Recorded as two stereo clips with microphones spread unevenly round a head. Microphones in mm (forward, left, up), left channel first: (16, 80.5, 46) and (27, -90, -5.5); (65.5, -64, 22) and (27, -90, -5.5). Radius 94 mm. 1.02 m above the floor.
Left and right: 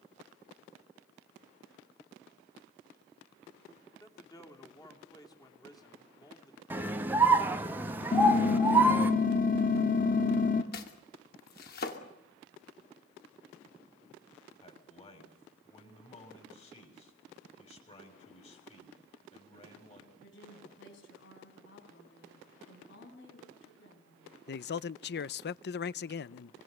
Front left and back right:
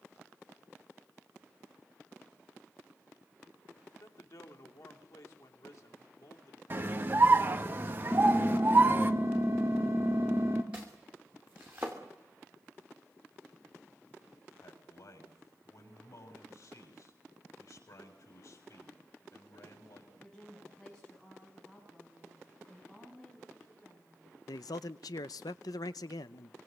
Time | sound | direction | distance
4.0 | a man speaking | 20° left | 3 m
6.7 | a scream | 155° right | 1.7 m
8.1 | typing on a keyboard | 140° left | 1.5 m
10.7 | chopping | 135° left | 2 m
14.6 | a man speaking | 40° left | 7 m
20.2 | a woman speaking | 125° left | 10 m
24.5 | a man speaking | 65° left | 0.6 m